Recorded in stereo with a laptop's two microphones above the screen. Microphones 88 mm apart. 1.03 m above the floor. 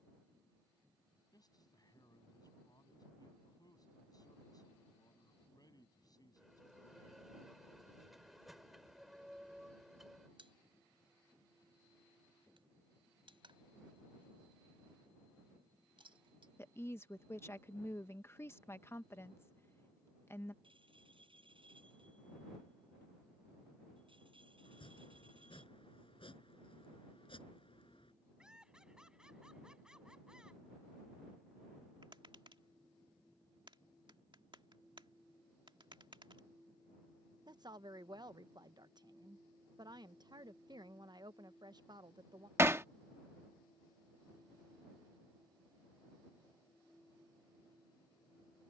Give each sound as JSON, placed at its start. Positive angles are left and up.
{"t": 1.3, "sound": "a man speaking", "side_deg": 45}
{"t": 6.4, "sound": "a bell", "side_deg": 0}
{"t": 10.4, "sound": "a pop", "side_deg": -75}
{"t": 16.6, "sound": "a woman speaking", "side_deg": 30}
{"t": 20.6, "sound": "a bell", "side_deg": -75}
{"t": 24.6, "sound": "chopping", "side_deg": 75}
{"t": 28.4, "sound": "laughter", "side_deg": -10}
{"t": 32.0, "sound": "tapping", "side_deg": -65}
{"t": 37.5, "sound": "a woman speaking", "side_deg": -50}
{"t": 42.6, "sound": "hammering", "side_deg": -30}